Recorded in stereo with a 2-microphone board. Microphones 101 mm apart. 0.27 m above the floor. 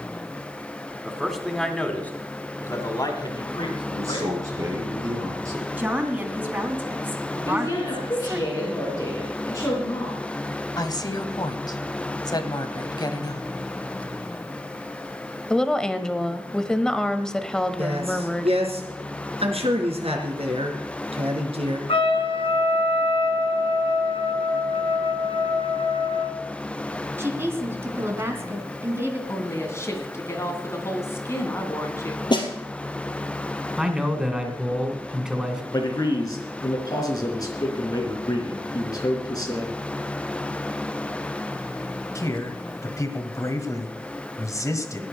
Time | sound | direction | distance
1.1 | a man speaking | 5° right (ahead or behind) | 2 m
3.9 | a man speaking | 30° right (ahead or behind) | 5.5 m
5.7 | a woman speaking | 20° right (ahead or behind) | 2.5 m
7.5 | a woman speaking | 30° left (ahead or behind) | 3.5 m
10.8 | a woman speaking | 45° left (ahead or behind) | 1.3 m
15.5 | a woman speaking | 5° left (ahead or behind) | 0.9 m
17.8 | a man speaking | 75° right (ahead or behind) | 3.5 m
21.9 | a trumpet | 70° left (ahead or behind) | 1.5 m
27.2 | a woman speaking | 25° right (ahead or behind) | 2.5 m
29.3 | a woman speaking | 25° left (ahead or behind) | 2.5 m
32.3 | a snare drum | 50° left (ahead or behind) | 3 m
33.8 | a man speaking | 5° right (ahead or behind) | 2.5 m
35.7 | a man speaking | 35° left (ahead or behind) | 3.5 m
42.1 | a man speaking | 30° left (ahead or behind) | 1.6 m